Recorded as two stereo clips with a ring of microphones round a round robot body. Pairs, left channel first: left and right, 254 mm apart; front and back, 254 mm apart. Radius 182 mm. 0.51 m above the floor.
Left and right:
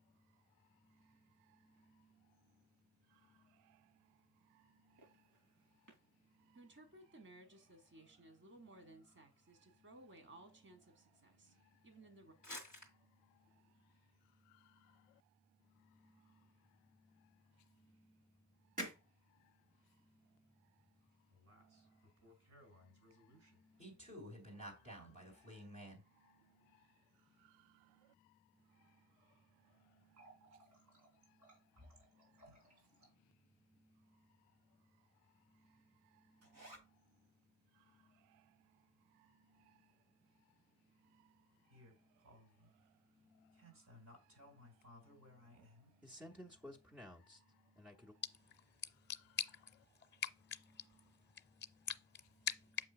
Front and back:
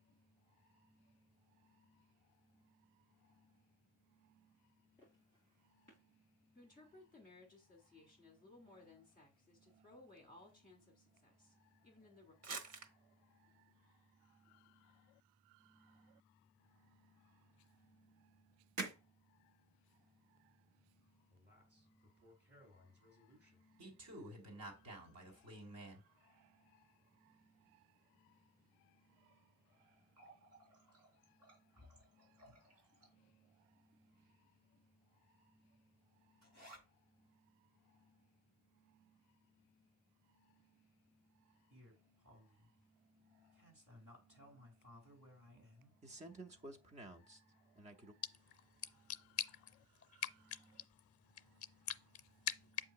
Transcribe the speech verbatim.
To interpret the marriage association as little more than sex is to throw away all chance of success, even in the romance. Alas, for poor Caroline's resolution. He too had been knocked down by the fleeing man. Thou not tell my father where I am? His sentence was pronounced, and I could...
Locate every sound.
5.0 s footsteps: 95° right, 3 m; by 6.0 s 105° right, 3 m
6.5 s a woman speaking: 85° right, 1.5 m
12.4 s crumpling: 160° left, 1.3 m
18.8 s hammering: 160° right, 1.5 m
21.3 s a man speaking: 125° right, 5 m
23.8 s a man speaking: 160° right, 2 m
30.2 s a running tap: 130° right, 4 m
36.4 s a zipper: 120° right, 6 m
41.7 s a man speaking: 130° right, 4 m
46.0 s a man speaking: 170° right, 0.7 m
48.2 s a splash: 35° left, 0.6 m